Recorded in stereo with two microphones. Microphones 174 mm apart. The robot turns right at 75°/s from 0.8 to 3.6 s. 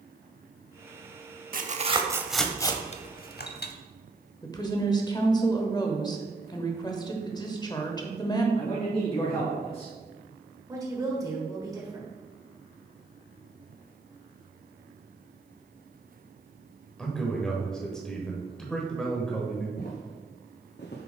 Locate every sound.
1.5 s tearing paper: 55° right (ahead or behind), 0.6 m; by 3.7 s 70° left (ahead or behind), 0.6 m
4.4 s a woman speaking: 25° left (ahead or behind), 0.9 m
8.6 s a man speaking: 35° left (ahead or behind), 2.5 m
10.7 s a woman speaking: 20° right (ahead or behind), 1.3 m
17.0 s a man speaking: 5° left (ahead or behind), 1.2 m
19.8 s footsteps: 60° left (ahead or behind), 2.5 m; by 21.1 s 70° left (ahead or behind), 1.3 m